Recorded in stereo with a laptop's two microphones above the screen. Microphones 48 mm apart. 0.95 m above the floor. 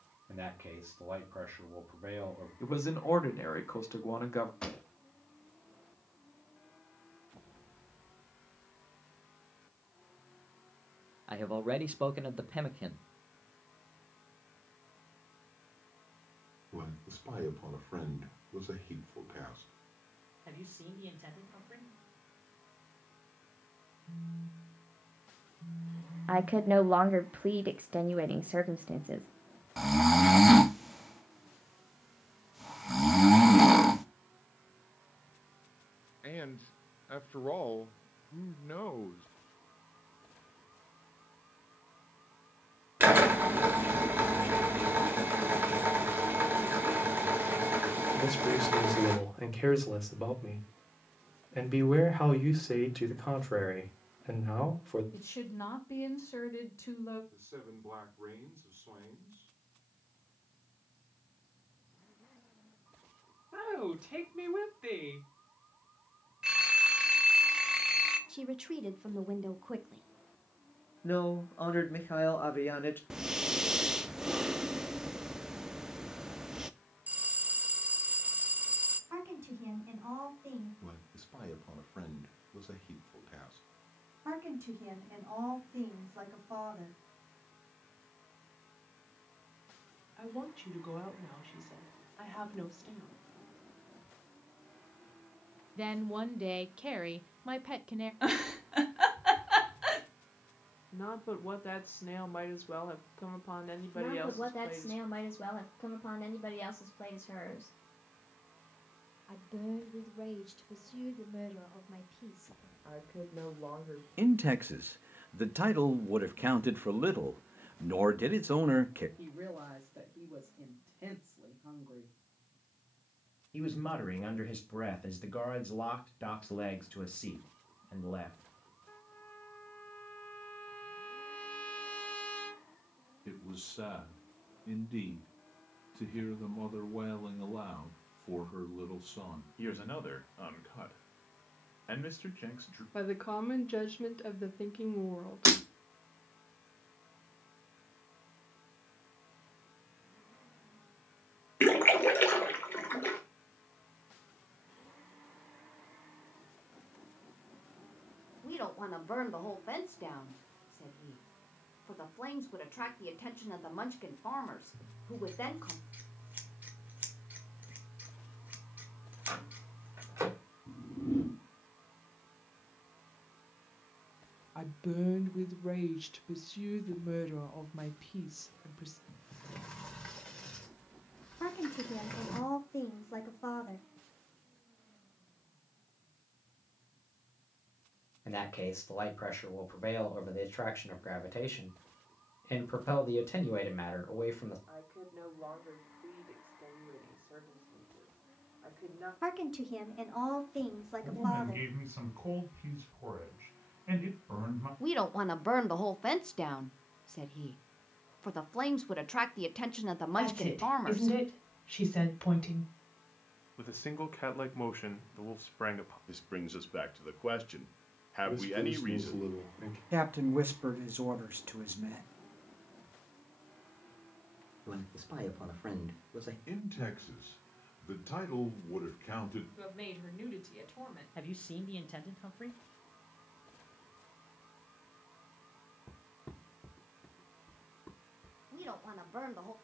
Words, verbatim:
In that case, the light pressure will prevail over... It was an ordinary Costaguana government. I have already spoken of the pemmican. Well, to spy upon a friend was a hateful task. Have you seen the intended offering? I could no longer plead extenuating circumstances. And, after all, who knows? Miss Bruce knows little and cares less about me. And beware how you say to the contrary. And now for... It should not be inserted too low. The seven black reigns of Swains. Oh, take me with thee. She retreated from the window quickly. No, honored Mikhail Avianich. Hearken to him in all things. Well, to spy upon a friend was a hateful task. Hearken to him in all things like a father. I want you to go out now, she said. I have no stamp. Then one day, Carrie, my pet canary... Not but what that snail might as well have come upon anybody Not else's Not but what that snail might as well have come upon anybody else's plate as hers. I burned with rage to pursue the murderer of my peace. I could no longer... In Texas, the title would have counted for little, nor did its owner care. He realized that he was intensely hungry. He was muttering under his breath as the guards locked Doc's legs to a seat and left. It was sad, indeed, to hear the mother wailing aloud for her little son. Here's another, uncut. And Mister Jenks drew... By the common judgment of the thinking world. We don't want to burn the whole fence down, said he. For the flames would attract the attention of the Munchkin farmers, who would then come... I burned with rage to pursue the murderer of my peace and pers- Hearken to him in all things like a father. In that case, the light pressure will prevail over the attraction of gravitation and propel the attenuated matter away from the... I could no longer plead extenuating circumstances. I could not... Hearken to him in all things like a, a father. Woman gave me some cold peas porridge, and it burned my... We don't want to burn the whole fence down, said he, for the flames would attract the attention of the Munchkin That's it, farmers. Isn't it? She said, pointing. With a single cat-like motion, the wolf sprang upon... This brings us back to the question. Have we any reason? The captain whispered his orders to his men. When to spy upon a friend was a... In Texas, the title would have counted... To have made her nudity a torment. Have you seen the intendant, Humphrey? We don't want to burn the whole...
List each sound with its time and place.
0.3 s a man speaking: 60° right (ahead or behind), 1.8 m
2.6 s a man speaking: 75° left (ahead or behind), 1.2 m
4.6 s a pop: 20° left (ahead or behind), 0.8 m
11.3 s a man speaking: 30° right (ahead or behind), 0.6 m
16.7 s a man speaking: 50° right (ahead or behind), 3 m
20.4 s a man speaking: 50° right (ahead or behind), 2.5 m
24.1 s a phone buzzing: 20° right (ahead or behind), 0.6 m
26.3 s a woman speaking: 30° right (ahead or behind), 0.5 m
29.8 s snoring: 5° right (ahead or behind), 0.6 m
36.2 s a man speaking: 35° left (ahead or behind), 0.6 m
43.0 s a drill: 45° right (ahead or behind), 1.2 m
48.2 s a man speaking: centre (ahead or behind), 2.5 m
55.1 s a woman speaking: 70° left (ahead or behind), 1.5 m
57.3 s a man speaking: 55° right (ahead or behind), 3 m
63.5 s a woman speaking: 20° right (ahead or behind), 2.5 m
66.4 s a phone ringing: 15° right (ahead or behind), 0.6 m
68.3 s a woman speaking: 15° right (ahead or behind), 0.7 m
71.0 s a man speaking: 45° left (ahead or behind), 0.7 m
73.1 s breathing: 10° right (ahead or behind), 0.6 m
77.1 s a bell: 30° right (ahead or behind), 0.5 m
79.1 s a woman speaking: 60° right (ahead or behind), 3.5 m
80.8 s a man speaking: 15° left (ahead or behind), 0.9 m
84.2 s a woman speaking: 75° right (ahead or behind), 3 m
90.2 s a woman speaking: 5° right (ahead or behind), 3 m
95.8 s a woman speaking: 20° right (ahead or behind), 0.6 m
98.2 s a giggle: 10° right (ahead or behind), 0.7 m
100.9 s a woman speaking: 40° left (ahead or behind), 0.8 m
104.0 s a woman speaking: 45° left (ahead or behind), 1.2 m
109.3 s a woman speaking: centre (ahead or behind), 1.5 m
112.8 s a woman speaking: 15° right (ahead or behind), 0.9 m
114.2 s a man speaking: 50° right (ahead or behind), 0.7 m
119.2 s a woman speaking: 65° right (ahead or behind), 1.4 m
123.5 s a man speaking: 25° left (ahead or behind), 0.8 m
128.9 s a trumpet: 30° left (ahead or behind), 0.8 m
133.2 s a man speaking: 5° right (ahead or behind), 1.4 m
139.6 s a man speaking: 50° left (ahead or behind), 1.2 m
142.9 s a woman speaking: 25° left (ahead or behind), 0.7 m
145.4 s breaking glass: 75° right (ahead or behind), 1.5 m
151.6 s a splash: 50° left (ahead or behind), 1.1 m
158.4 s a woman speaking: 50° left (ahead or behind), 1.1 m
164.7 s scissors: 40° right (ahead or behind), 1.6 m
169.3 s a microwave: 75° right (ahead or behind), 1.6 m
170.7 s a whoosh: 65° left (ahead or behind), 2.0 m
174.6 s a woman speaking: centre (ahead or behind), 0.6 m
179.1 s a sliding door: 15° left (ahead or behind), 1.8 m
181.4 s a woman speaking: 65° left (ahead or behind), 1.5 m
188.2 s a man speaking: 65° left (ahead or behind), 1.3 m
194.7 s a woman speaking: 40° right (ahead or behind), 2.5 m
199.2 s a woman speaking: 5° right (ahead or behind), 2 m
201.0 s a man speaking: 60° right (ahead or behind), 3.5 m
204.8 s a woman speaking: 15° left (ahead or behind), 0.6 m
210.2 s a woman speaking: 15° left (ahead or behind), 3 m
213.6 s a man speaking: 45° left (ahead or behind), 0.6 m
216.1 s a man speaking: 10° left (ahead or behind), 1.2 m
218.2 s a man speaking: 5° left (ahead or behind), 2.5 m
219.9 s a man speaking: 50° right (ahead or behind), 1.1 m
224.7 s a man speaking: 30° right (ahead or behind), 2 m
226.5 s a man speaking: 50° left (ahead or behind), 1.9 m
229.6 s a woman speaking: 10° left (ahead or behind), 3 m
231.2 s a man speaking: 25° left (ahead or behind), 0.6 m
235.9 s footsteps: 35° left (ahead or behind), 2 m; by 238.4 s 10° left (ahead or behind), 3 m
238.5 s a woman speaking: 60° right (ahead or behind), 1.5 m